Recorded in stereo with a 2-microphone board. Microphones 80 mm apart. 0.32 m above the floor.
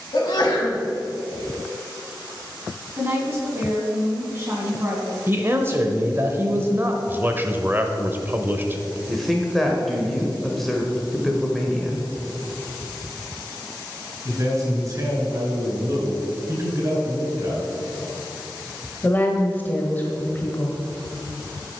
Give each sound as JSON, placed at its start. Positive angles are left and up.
{"t": 0.1, "sound": "a sneeze", "side_deg": 60, "distance_m": 2.5}
{"t": 3.0, "sound": "a woman speaking", "side_deg": -30, "distance_m": 3.0}
{"t": 5.3, "sound": "a man speaking", "side_deg": -30, "distance_m": 1.0}
{"t": 7.1, "sound": "a man speaking", "side_deg": -25, "distance_m": 0.9}
{"t": 9.1, "sound": "a woman speaking", "side_deg": 0, "distance_m": 1.2}
{"t": 14.2, "sound": "a man speaking", "side_deg": -40, "distance_m": 3.5}
{"t": 19.0, "sound": "a woman speaking", "side_deg": 25, "distance_m": 1.1}